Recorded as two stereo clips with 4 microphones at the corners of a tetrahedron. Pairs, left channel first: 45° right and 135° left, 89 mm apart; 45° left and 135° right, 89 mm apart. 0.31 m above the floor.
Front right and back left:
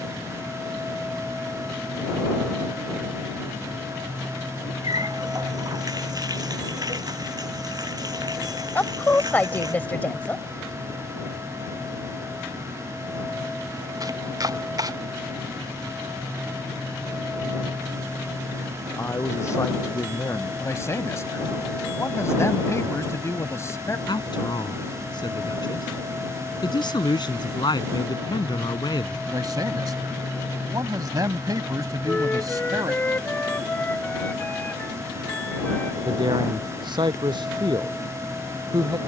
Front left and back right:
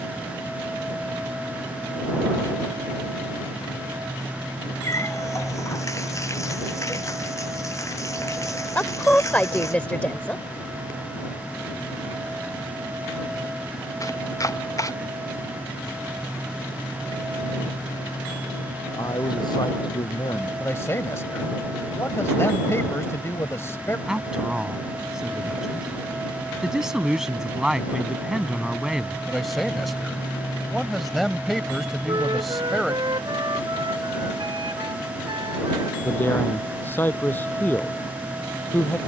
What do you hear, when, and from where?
4.8 s a running tap: 95° left
8.8 s a woman speaking: 10° right
14.0 s chopping: 95° left
19.0 s a man speaking: 10° left
20.6 s a man speaking: 5° right
24.1 s a man speaking: 55° right
29.3 s a man speaking: 135° left
32.0 s a flute: 110° right
36.0 s a man speaking: 110° left